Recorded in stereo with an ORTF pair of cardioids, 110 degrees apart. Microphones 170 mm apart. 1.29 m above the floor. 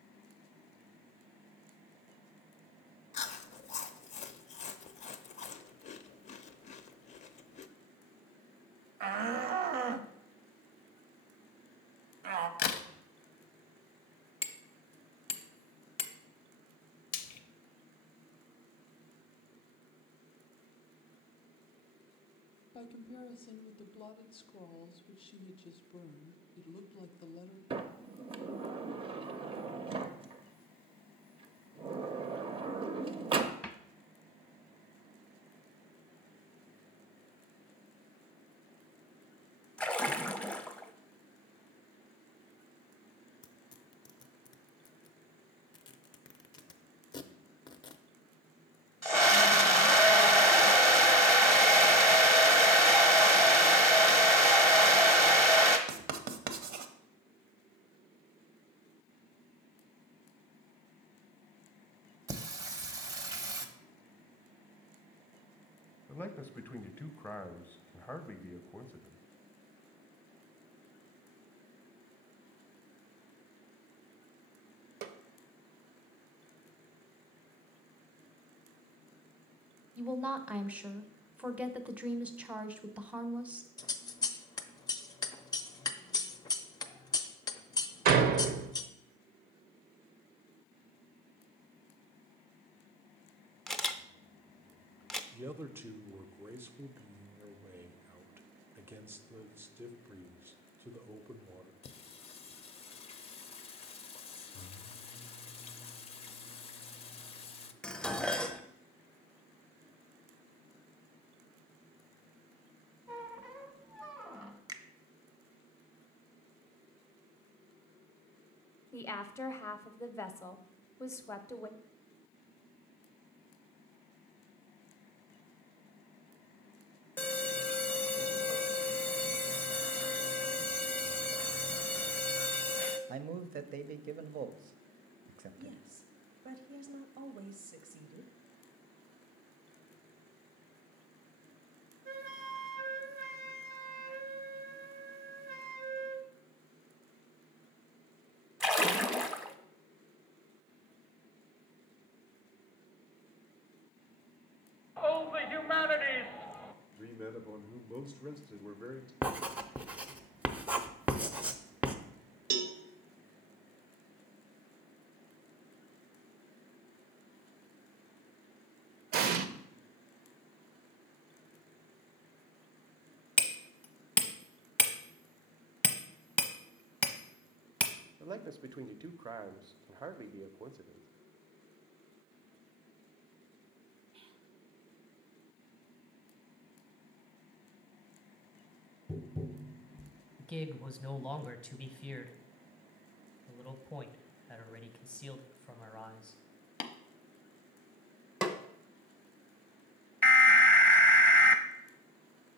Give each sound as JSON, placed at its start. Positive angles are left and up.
{"t": 3.1, "sound": "chewing", "azimuth_deg": 45, "distance_m": 0.5}
{"t": 9.0, "sound": "a shout", "azimuth_deg": -65, "distance_m": 0.7}
{"t": 12.6, "sound": "a crack", "azimuth_deg": 70, "distance_m": 0.6}
{"t": 14.4, "sound": "hammering", "azimuth_deg": 35, "distance_m": 0.6}
{"t": 17.1, "sound": "frying", "azimuth_deg": 55, "distance_m": 0.5}
{"t": 22.7, "sound": "a woman speaking", "azimuth_deg": 30, "distance_m": 0.6}
{"t": 27.7, "sound": "a sliding door", "azimuth_deg": -30, "distance_m": 0.5}
{"t": 33.6, "sound": "a cupboard door", "azimuth_deg": 10, "distance_m": 0.9}
{"t": 39.8, "sound": "a splash", "azimuth_deg": 5, "distance_m": 0.8}
{"t": 43.4, "sound": "tearing paper", "azimuth_deg": 25, "distance_m": 0.5}
{"t": 49.0, "sound": "a scream", "azimuth_deg": 0, "distance_m": 0.7}
{"t": 55.9, "sound": "writing", "azimuth_deg": -70, "distance_m": 0.7}
{"t": 62.3, "sound": "singing", "azimuth_deg": -20, "distance_m": 0.6}
{"t": 66.1, "sound": "a man speaking", "azimuth_deg": 10, "distance_m": 0.8}
{"t": 75.0, "sound": "a snare drum", "azimuth_deg": -70, "distance_m": 0.6}
{"t": 80.0, "sound": "a woman speaking", "azimuth_deg": -10, "distance_m": 0.7}
{"t": 83.8, "sound": "scissors", "azimuth_deg": 25, "distance_m": 0.5}
{"t": 88.0, "sound": "a door slam", "azimuth_deg": -65, "distance_m": 0.6}
{"t": 93.7, "sound": "a camera shutter", "azimuth_deg": 0, "distance_m": 0.5}
{"t": 95.3, "sound": "a man speaking", "azimuth_deg": -15, "distance_m": 0.6}
{"t": 101.8, "sound": "singing", "azimuth_deg": 35, "distance_m": 0.5}
{"t": 107.8, "sound": "dishes clattering", "azimuth_deg": 5, "distance_m": 0.7}
{"t": 113.1, "sound": "a squeak", "azimuth_deg": 0, "distance_m": 0.8}
{"t": 114.7, "sound": "a finger snap", "azimuth_deg": -20, "distance_m": 0.6}
{"t": 118.9, "sound": "a woman speaking", "azimuth_deg": 15, "distance_m": 0.7}
{"t": 127.2, "sound": "an alarm", "azimuth_deg": 10, "distance_m": 0.7}
{"t": 133.1, "sound": "a man speaking", "azimuth_deg": -55, "distance_m": 0.6}
{"t": 135.6, "sound": "a woman speaking", "azimuth_deg": -65, "distance_m": 0.6}
{"t": 142.1, "sound": "a flute", "azimuth_deg": -70, "distance_m": 0.7}
{"t": 148.6, "sound": "a splash", "azimuth_deg": 0, "distance_m": 0.8}
{"t": 155.0, "sound": "a shout", "azimuth_deg": 5, "distance_m": 0.8}
{"t": 157.0, "sound": "a man speaking", "azimuth_deg": -5, "distance_m": 0.6}
{"t": 159.2, "sound": "writing", "azimuth_deg": -10, "distance_m": 0.5}
{"t": 162.5, "sound": "a cowbell", "azimuth_deg": -55, "distance_m": 0.6}
{"t": 169.1, "sound": "an explosion", "azimuth_deg": -70, "distance_m": 0.6}
{"t": 173.4, "sound": "hammering", "azimuth_deg": 10, "distance_m": 0.8}
{"t": 178.2, "sound": "a man speaking", "azimuth_deg": -25, "distance_m": 0.5}
{"t": 184.1, "sound": "whispering", "azimuth_deg": -35, "distance_m": 0.6}
{"t": 189.1, "sound": "tapping", "azimuth_deg": 5, "distance_m": 0.7}
{"t": 190.4, "sound": "a man speaking", "azimuth_deg": 5, "distance_m": 0.8}
{"t": 196.8, "sound": "tapping", "azimuth_deg": 60, "distance_m": 0.6}
{"t": 198.4, "sound": "a snare drum", "azimuth_deg": -5, "distance_m": 0.8}
{"t": 200.2, "sound": "an alarm", "azimuth_deg": 10, "distance_m": 0.8}